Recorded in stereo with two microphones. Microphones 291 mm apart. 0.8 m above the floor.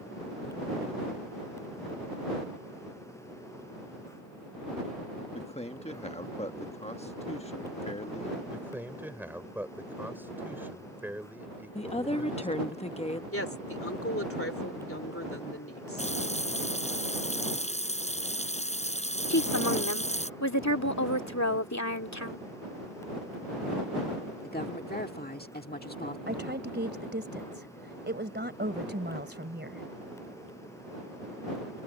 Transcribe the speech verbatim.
We claim to have but the Constitution fairly. We claim to have but the Constitution fairly. The other returned with a gay. Yes, the uncle a trifle younger than the niece. Chief among them was the terrible overthrow of the Iron Count. The government verifies as much as possible. I tried to gauge the distance. It was not over two miles from here.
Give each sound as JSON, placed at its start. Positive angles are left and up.
{"t": 5.3, "sound": "a man speaking", "side_deg": 20}
{"t": 8.5, "sound": "a man speaking", "side_deg": -5}
{"t": 11.8, "sound": "a woman speaking", "side_deg": 20}
{"t": 13.3, "sound": "a woman speaking", "side_deg": 50}
{"t": 16.0, "sound": "a running tap", "side_deg": 25}
{"t": 19.3, "sound": "a woman speaking", "side_deg": 65}
{"t": 24.4, "sound": "a woman speaking", "side_deg": 35}
{"t": 26.3, "sound": "a woman speaking", "side_deg": -35}